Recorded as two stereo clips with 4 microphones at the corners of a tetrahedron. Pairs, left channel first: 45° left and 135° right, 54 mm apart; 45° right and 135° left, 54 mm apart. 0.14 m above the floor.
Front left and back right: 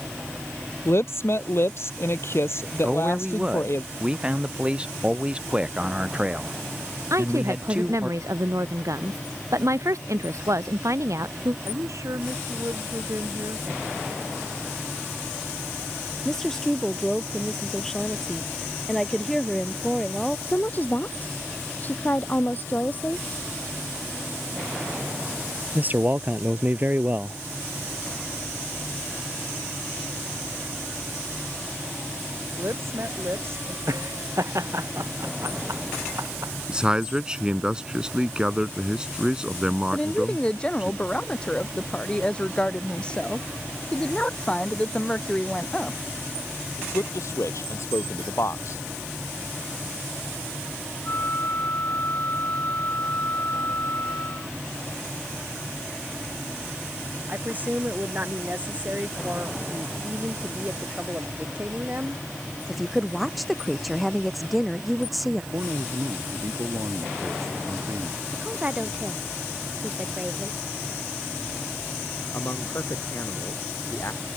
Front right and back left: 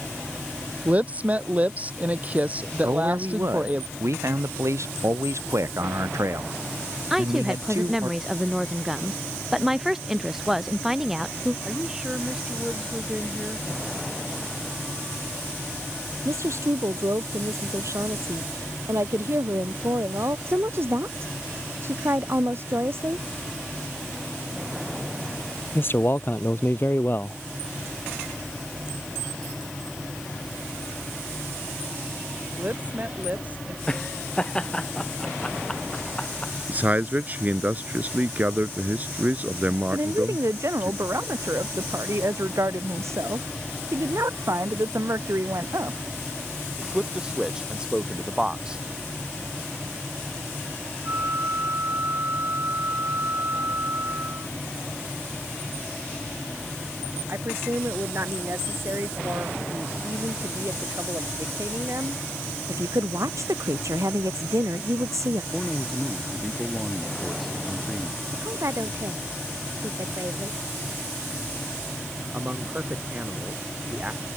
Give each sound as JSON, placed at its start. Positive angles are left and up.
{"t": 0.8, "sound": "a woman speaking", "azimuth_deg": 75}
{"t": 2.8, "sound": "a man speaking", "azimuth_deg": 155}
{"t": 7.1, "sound": "a woman speaking", "azimuth_deg": -140}
{"t": 11.7, "sound": "a woman speaking", "azimuth_deg": -145}
{"t": 16.2, "sound": "a woman speaking", "azimuth_deg": 125}
{"t": 20.5, "sound": "a woman speaking", "azimuth_deg": 100}
{"t": 25.8, "sound": "a man speaking", "azimuth_deg": -85}
{"t": 32.6, "sound": "a woman speaking", "azimuth_deg": -165}
{"t": 33.9, "sound": "laughter", "azimuth_deg": -120}
{"t": 36.7, "sound": "a man speaking", "azimuth_deg": 165}
{"t": 39.9, "sound": "a woman speaking", "azimuth_deg": 115}
{"t": 46.8, "sound": "a man speaking", "azimuth_deg": 60}
{"t": 51.0, "sound": "a flute", "azimuth_deg": 90}
{"t": 57.3, "sound": "a woman speaking", "azimuth_deg": 170}
{"t": 62.7, "sound": "a woman speaking", "azimuth_deg": 135}
{"t": 65.5, "sound": "a man speaking", "azimuth_deg": -130}
{"t": 68.2, "sound": "a woman speaking", "azimuth_deg": 160}
{"t": 72.3, "sound": "a man speaking", "azimuth_deg": 75}